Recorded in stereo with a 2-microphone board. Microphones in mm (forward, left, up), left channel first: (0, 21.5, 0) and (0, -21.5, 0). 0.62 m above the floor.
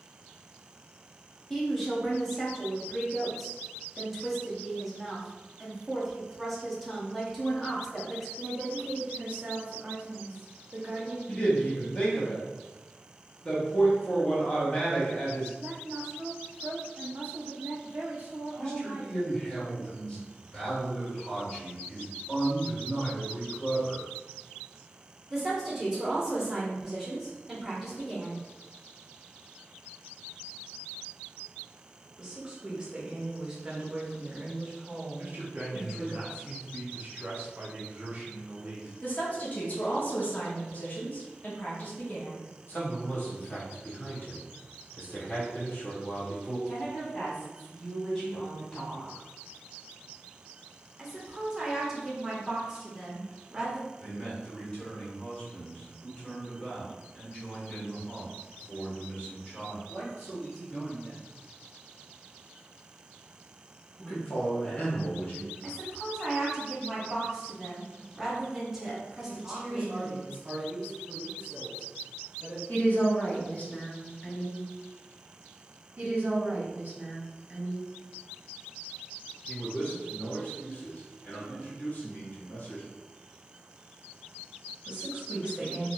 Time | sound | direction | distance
1.5 | a woman speaking | centre (ahead or behind) | 0.8 m
8.4 | a woman speaking | 35° right (ahead or behind) | 0.7 m
11.3 | a woman speaking | 25° left (ahead or behind) | 1.0 m
15.6 | a woman speaking | 45° right (ahead or behind) | 0.9 m
18.6 | a man speaking | 25° left (ahead or behind) | 1.8 m
25.3 | a woman speaking | 10° right (ahead or behind) | 1.4 m
32.2 | a woman speaking | 15° right (ahead or behind) | 0.8 m
35.1 | a man speaking | 45° right (ahead or behind) | 0.9 m
39.0 | a woman speaking | 45° left (ahead or behind) | 0.9 m
42.7 | a man speaking | 50° left (ahead or behind) | 1.4 m
46.7 | a woman speaking | 15° left (ahead or behind) | 2.0 m
51.0 | a woman speaking | 5° right (ahead or behind) | 0.8 m
54.0 | a man speaking | 25° left (ahead or behind) | 1.6 m
59.9 | a man speaking | 10° left (ahead or behind) | 0.9 m
64.0 | a man speaking | 30° left (ahead or behind) | 0.7 m
65.6 | a woman speaking | 5° right (ahead or behind) | 1.3 m
69.2 | a man speaking | 25° right (ahead or behind) | 1.7 m
72.7 | a woman speaking | 40° left (ahead or behind) | 0.7 m
76.0 | a woman speaking | 45° right (ahead or behind) | 0.8 m
79.5 | a man speaking | 40° left (ahead or behind) | 1.5 m
84.9 | a woman speaking | 25° right (ahead or behind) | 1.1 m